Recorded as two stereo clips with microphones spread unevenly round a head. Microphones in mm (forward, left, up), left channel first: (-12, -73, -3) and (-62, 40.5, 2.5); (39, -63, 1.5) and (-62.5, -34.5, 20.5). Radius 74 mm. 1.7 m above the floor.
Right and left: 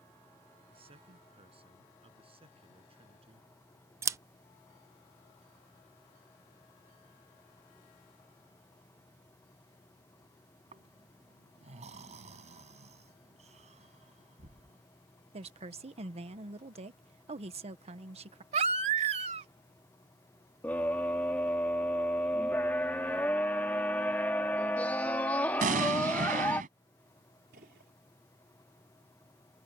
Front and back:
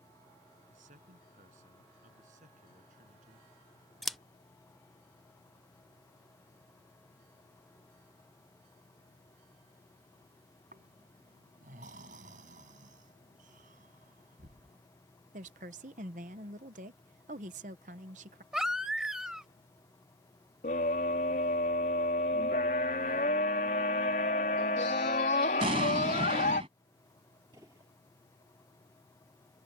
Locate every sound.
0.7 s a man speaking: 155° left
4.0 s scissors: 100° left
10.7 s snoring: 145° left
15.3 s a woman speaking: 150° left
18.5 s a baby crying: 85° left
20.6 s a scream: 15° left
25.6 s an explosion: 115° left
27.5 s a gunshot: 100° left